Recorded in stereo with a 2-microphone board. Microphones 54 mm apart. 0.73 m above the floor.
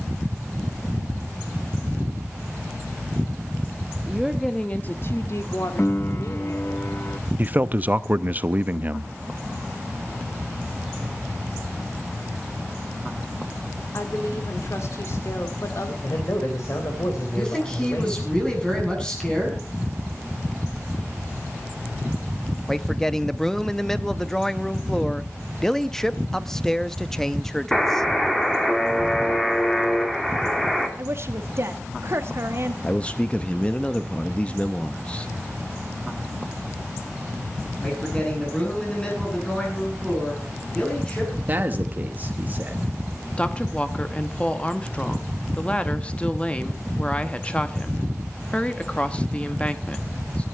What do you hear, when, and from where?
4.0 s a woman speaking: 15° right (ahead or behind), 1.1 m; by 6.8 s 75° left (ahead or behind), 3 m
5.8 s a piano: 40° left (ahead or behind), 0.6 m
7.4 s a man speaking: 30° right (ahead or behind), 0.6 m
13.9 s a woman speaking: 60° left (ahead or behind), 2.5 m
16.0 s a man speaking: 65° left (ahead or behind), 3 m
17.4 s a man speaking: 15° left (ahead or behind), 7.5 m
22.7 s a man speaking: 10° left (ahead or behind), 0.6 m
27.7 s a buzzer: 5° left (ahead or behind), 2.5 m
31.0 s a woman speaking: 50° right (ahead or behind), 1.6 m
32.8 s a man speaking: 25° left (ahead or behind), 1.0 m
37.8 s a man speaking: 15° left (ahead or behind), 8 m
41.5 s a man speaking: 35° right (ahead or behind), 1.2 m
43.4 s a woman speaking: 20° left (ahead or behind), 1.4 m